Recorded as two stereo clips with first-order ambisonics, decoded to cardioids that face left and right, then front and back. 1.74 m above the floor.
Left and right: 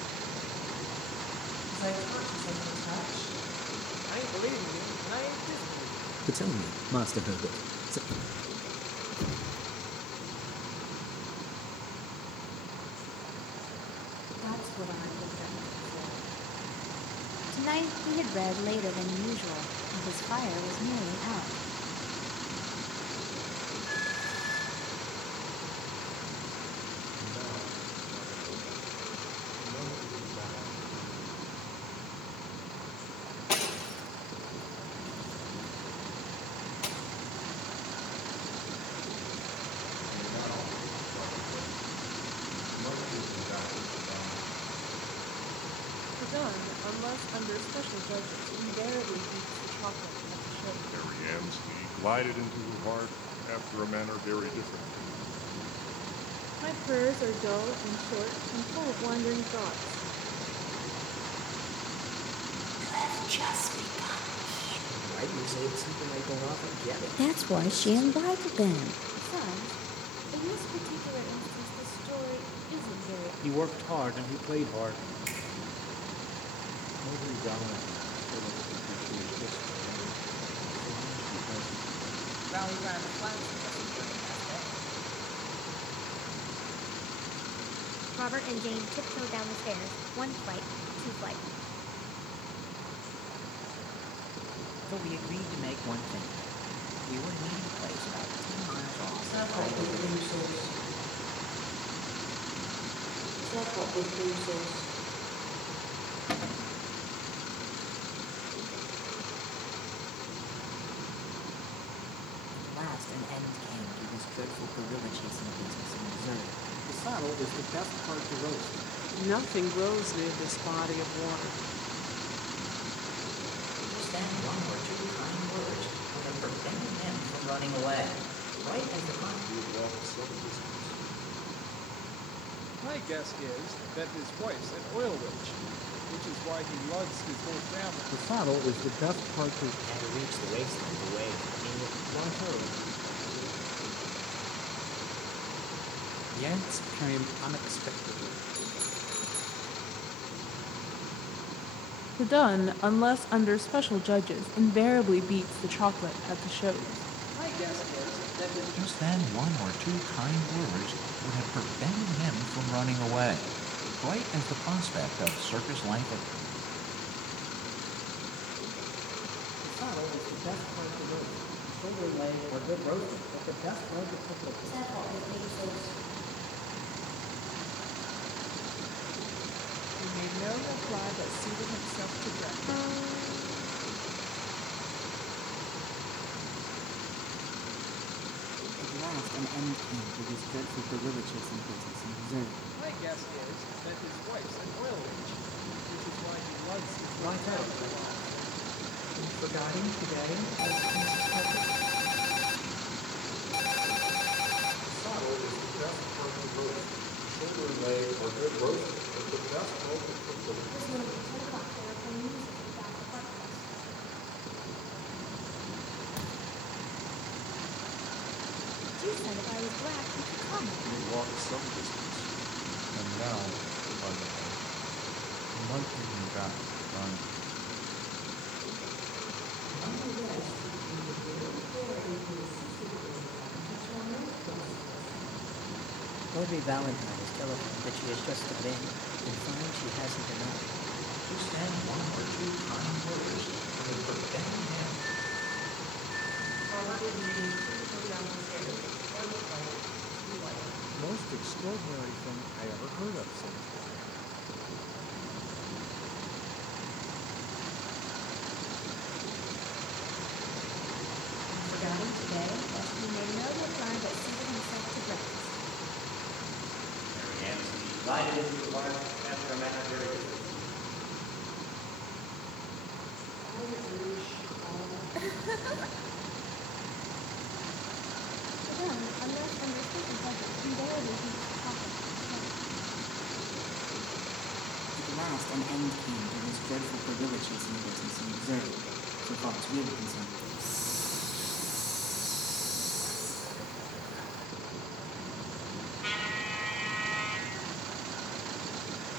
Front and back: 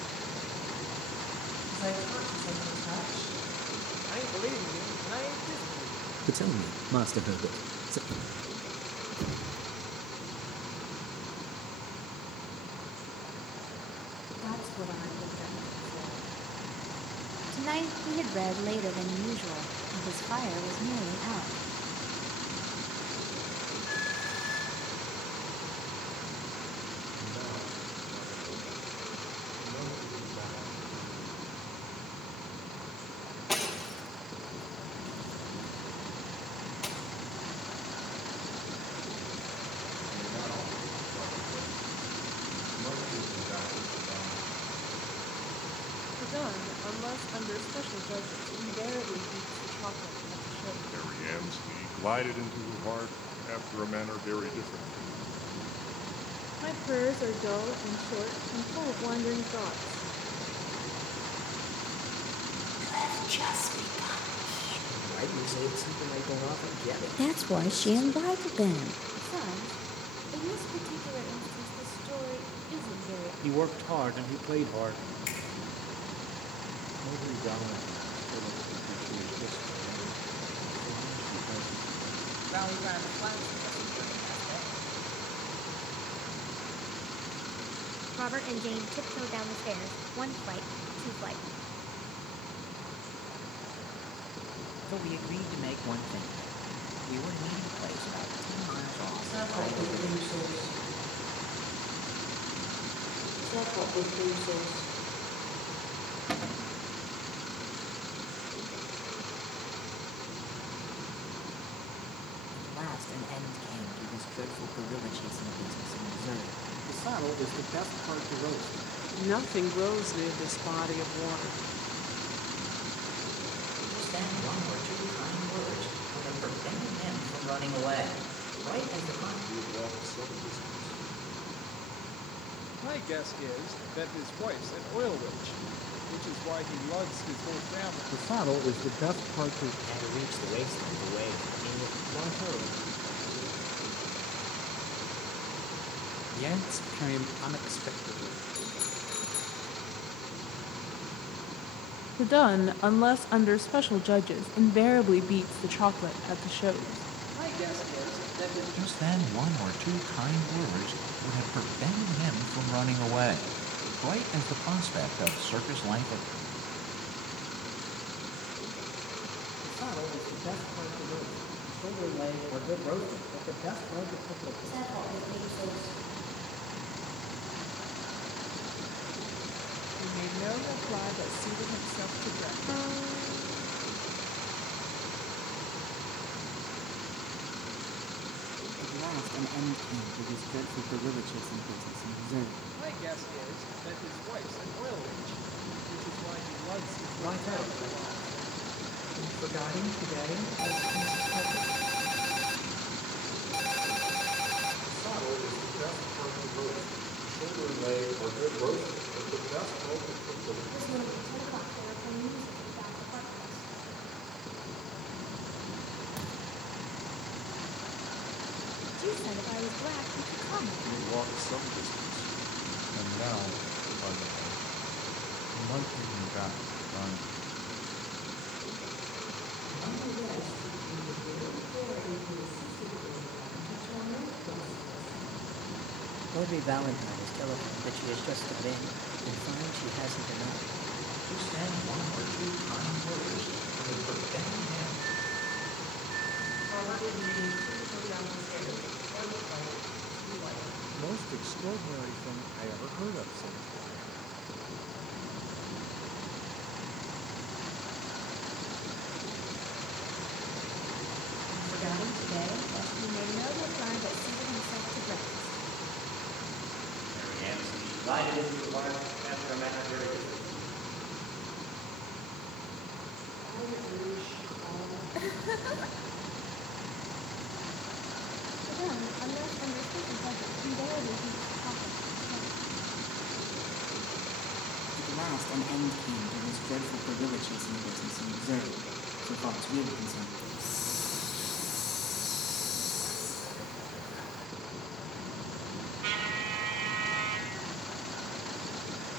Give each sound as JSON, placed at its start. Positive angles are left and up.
{"t": 1.7, "sound": "a woman speaking", "azimuth_deg": 60, "distance_m": 9.5}
{"t": 4.1, "sound": "a man speaking", "azimuth_deg": 75, "distance_m": 2.5}
{"t": 6.2, "sound": "a man speaking", "azimuth_deg": 170, "distance_m": 0.5}
{"t": 8.1, "sound": "a thud", "azimuth_deg": 140, "distance_m": 1.9}
{"t": 14.4, "sound": "a woman speaking", "azimuth_deg": 50, "distance_m": 3.5}
{"t": 17.5, "sound": "a woman speaking", "azimuth_deg": 115, "distance_m": 1.0}
{"t": 23.9, "sound": "a squeak", "azimuth_deg": 30, "distance_m": 1.4}
{"t": 27.1, "sound": "a man speaking", "azimuth_deg": 155, "distance_m": 7.5}
{"t": 33.5, "sound": "breaking glass", "azimuth_deg": 80, "distance_m": 2.5}
{"t": 40.1, "sound": "a man speaking", "azimuth_deg": 95, "distance_m": 8.5}
{"t": 46.2, "sound": "a woman speaking", "azimuth_deg": -90, "distance_m": 0.8}
{"t": 50.9, "sound": "a man speaking", "azimuth_deg": 65, "distance_m": 1.1}
{"t": 56.6, "sound": "a woman speaking", "azimuth_deg": -55, "distance_m": 0.9}
{"t": 62.8, "sound": "whispering", "azimuth_deg": -30, "distance_m": 0.8}
{"t": 64.9, "sound": "a man speaking", "azimuth_deg": -10, "distance_m": 1.9}
{"t": 67.2, "sound": "a woman speaking", "azimuth_deg": 70, "distance_m": 0.6}
{"t": 69.2, "sound": "a woman speaking", "azimuth_deg": 110, "distance_m": 2.0}
{"t": 73.4, "sound": "a man speaking", "azimuth_deg": 155, "distance_m": 1.1}
{"t": 75.3, "sound": "a finger snap", "azimuth_deg": 10, "distance_m": 6.5}
{"t": 77.0, "sound": "a man speaking", "azimuth_deg": 150, "distance_m": 1.6}
{"t": 82.5, "sound": "a woman speaking", "azimuth_deg": -175, "distance_m": 2.0}
{"t": 88.2, "sound": "a woman speaking", "azimuth_deg": 130, "distance_m": 0.8}
{"t": 94.9, "sound": "a man speaking", "azimuth_deg": 25, "distance_m": 1.0}
{"t": 99.2, "sound": "a woman speaking", "azimuth_deg": 105, "distance_m": 8.0}
{"t": 103.4, "sound": "a woman speaking", "azimuth_deg": -15, "distance_m": 7.0}
{"t": 106.3, "sound": "a cupboard door", "azimuth_deg": 115, "distance_m": 1.4}
{"t": 112.5, "sound": "a man speaking", "azimuth_deg": 60, "distance_m": 1.7}
{"t": 116.9, "sound": "a man speaking", "azimuth_deg": 180, "distance_m": 1.2}
{"t": 119.2, "sound": "a woman speaking", "azimuth_deg": 45, "distance_m": 0.6}
{"t": 123.9, "sound": "a man speaking", "azimuth_deg": 130, "distance_m": 8.0}
{"t": 129.5, "sound": "a man speaking", "azimuth_deg": 80, "distance_m": 2.0}
{"t": 132.8, "sound": "a woman speaking", "azimuth_deg": -15, "distance_m": 0.6}
{"t": 138.1, "sound": "a man speaking", "azimuth_deg": 45, "distance_m": 0.7}
{"t": 139.8, "sound": "a man speaking", "azimuth_deg": -20, "distance_m": 1.4}
{"t": 142.1, "sound": "a man speaking", "azimuth_deg": 90, "distance_m": 2.0}
{"t": 146.3, "sound": "a man speaking", "azimuth_deg": 45, "distance_m": 1.4}
{"t": 148.6, "sound": "a bicycle bell", "azimuth_deg": 15, "distance_m": 3.0}
{"t": 152.2, "sound": "a woman speaking", "azimuth_deg": 30, "distance_m": 0.6}
{"t": 157.3, "sound": "a woman speaking", "azimuth_deg": 145, "distance_m": 5.0}
{"t": 158.7, "sound": "a man speaking", "azimuth_deg": -155, "distance_m": 1.2}
{"t": 165.3, "sound": "a finger snap", "azimuth_deg": 0, "distance_m": 1.4}
{"t": 169.6, "sound": "a man speaking", "azimuth_deg": 55, "distance_m": 2.5}
{"t": 174.7, "sound": "a woman speaking", "azimuth_deg": 135, "distance_m": 9.0}
{"t": 180.0, "sound": "a woman speaking", "azimuth_deg": 30, "distance_m": 1.6}
{"t": 182.7, "sound": "a piano", "azimuth_deg": 65, "distance_m": 0.8}
{"t": 188.8, "sound": "a man speaking", "azimuth_deg": -170, "distance_m": 0.9}
{"t": 192.8, "sound": "a woman speaking", "azimuth_deg": 125, "distance_m": 1.8}
{"t": 197.2, "sound": "a man speaking", "azimuth_deg": 70, "distance_m": 2.5}
{"t": 199.2, "sound": "a woman speaking", "azimuth_deg": 65, "distance_m": 3.5}
{"t": 200.6, "sound": "a ringtone", "azimuth_deg": 90, "distance_m": 1.5}
{"t": 204.8, "sound": "a man speaking", "azimuth_deg": 120, "distance_m": 6.0}
{"t": 210.7, "sound": "a woman speaking", "azimuth_deg": 175, "distance_m": 9.5}
{"t": 216.2, "sound": "a thud", "azimuth_deg": 100, "distance_m": 3.5}
{"t": 219.0, "sound": "a woman speaking", "azimuth_deg": 20, "distance_m": 1.1}
{"t": 220.8, "sound": "a man speaking", "azimuth_deg": 10, "distance_m": 1.8}
{"t": 222.9, "sound": "a man speaking", "azimuth_deg": -30, "distance_m": 1.6}
{"t": 229.6, "sound": "a woman speaking", "azimuth_deg": 30, "distance_m": 7.0}
{"t": 236.3, "sound": "a man speaking", "azimuth_deg": 155, "distance_m": 1.7}
{"t": 241.3, "sound": "a man speaking", "azimuth_deg": 80, "distance_m": 7.5}
{"t": 245.0, "sound": "a microwave", "azimuth_deg": 165, "distance_m": 9.5}
{"t": 246.7, "sound": "a woman speaking", "azimuth_deg": -5, "distance_m": 8.5}
{"t": 250.9, "sound": "a man speaking", "azimuth_deg": 140, "distance_m": 0.7}
{"t": 261.5, "sound": "a woman speaking", "azimuth_deg": 120, "distance_m": 8.0}
{"t": 263.0, "sound": "a woman speaking", "azimuth_deg": 50, "distance_m": 2.5}
{"t": 267.1, "sound": "a man speaking", "azimuth_deg": 140, "distance_m": 8.5}
{"t": 273.4, "sound": "a woman speaking", "azimuth_deg": 155, "distance_m": 7.0}
{"t": 275.1, "sound": "a giggle", "azimuth_deg": 5, "distance_m": 1.9}
{"t": 278.7, "sound": "a woman speaking", "azimuth_deg": 45, "distance_m": 1.5}
{"t": 285.0, "sound": "a man speaking", "azimuth_deg": 30, "distance_m": 3.5}
{"t": 290.4, "sound": "a hiss", "azimuth_deg": 30, "distance_m": 2.0}
{"t": 296.0, "sound": "a trumpet", "azimuth_deg": 170, "distance_m": 6.5}